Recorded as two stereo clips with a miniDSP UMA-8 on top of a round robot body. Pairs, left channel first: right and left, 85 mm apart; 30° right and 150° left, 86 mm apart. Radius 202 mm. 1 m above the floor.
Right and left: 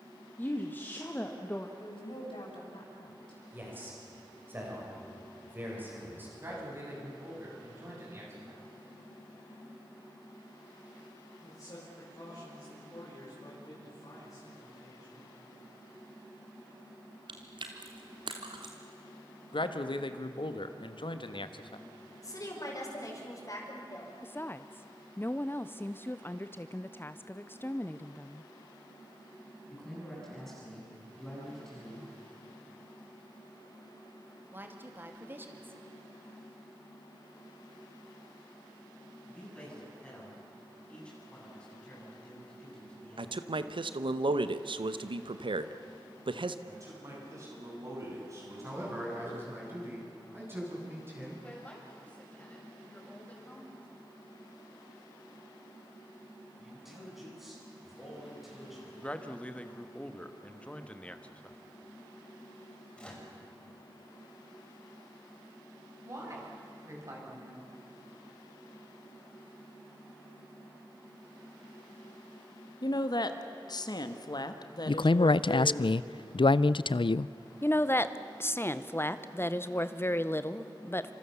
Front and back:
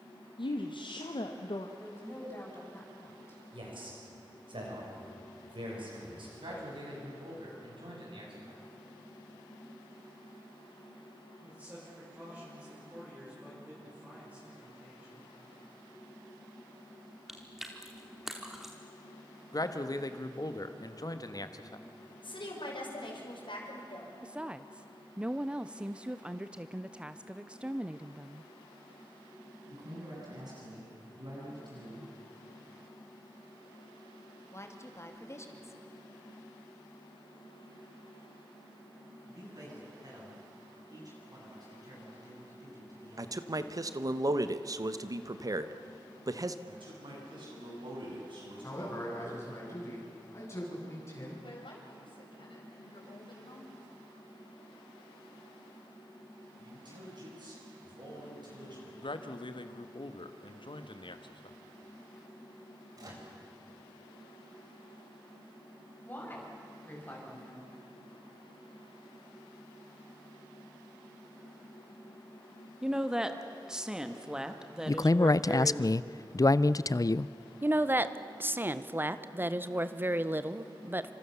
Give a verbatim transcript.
You shut up, Dorothy. There's no doubt on that point. Yes, said Arthur, very serious. Gradually getting older, he joined in the experiment. With such precautions, the courtiers might bid defiance to contagion. Gradually they grew older and joined in the exercise. City of my destination was back in the hill. Besides, no one else seems to have undertaken the task of exterminating them. Why did you buy provisions? You waited hell. Each one was determined to do. I took my pistol and loaded it so as to be prepared. But has I took my pistol and loaded it so as However, as was my duty, I took with me ten. Gradually they grew older and joined in the exercise. Why? Replied Romeo. You know that sand flap that You claim a right to ask me. Do I mean to tell you? You know that sand flap that is worth very little, but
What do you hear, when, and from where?
0.4 s a woman speaking: 25° right, 1.4 m
1.8 s a woman speaking: 90° right, 8 m
3.5 s a man speaking: 155° left, 6.5 m
6.4 s a man speaking: 150° left, 9.5 m
11.4 s a man speaking: 135° right, 6 m
17.3 s chewing: 65° left, 0.8 m
19.5 s a man speaking: 70° right, 1.4 m
22.2 s a woman speaking: 40° right, 5.5 m
24.2 s a woman speaking: 140° right, 0.8 m
29.7 s a man speaking: 175° right, 8.5 m
34.5 s a woman speaking: 25° left, 2.5 m
39.2 s a man speaking: 165° right, 9 m
43.2 s a man speaking: 105° left, 1.0 m
46.6 s a man speaking: 140° left, 10 m
48.6 s a man speaking: 30° left, 9 m
51.4 s a woman speaking: 15° right, 7.5 m
56.6 s a man speaking: 175° left, 10 m
59.0 s a man speaking: 15° right, 1.4 m
63.0 s a microwave: 165° right, 4.5 m
66.0 s a woman speaking: 35° left, 6.5 m
72.8 s a woman speaking: 125° right, 1.4 m
74.9 s a man speaking: 75° right, 0.5 m
77.6 s a woman speaking: 150° right, 1.2 m